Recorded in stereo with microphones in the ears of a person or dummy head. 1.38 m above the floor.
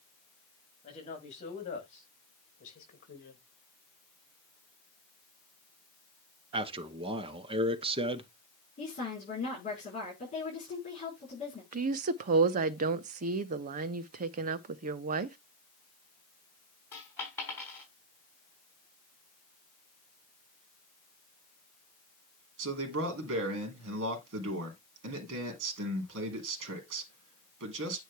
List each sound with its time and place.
0.8 s a woman speaking: 40° left (ahead or behind), 3.5 m; by 3.4 s 50° left (ahead or behind), 1.8 m
6.5 s a man speaking: 30° right (ahead or behind), 0.9 m
8.8 s a woman speaking: 40° left (ahead or behind), 5 m
11.7 s a woman speaking: 40° right (ahead or behind), 0.6 m
16.9 s a dropped coin: 15° left (ahead or behind), 4 m
22.6 s a man speaking: 75° right (ahead or behind), 2.5 m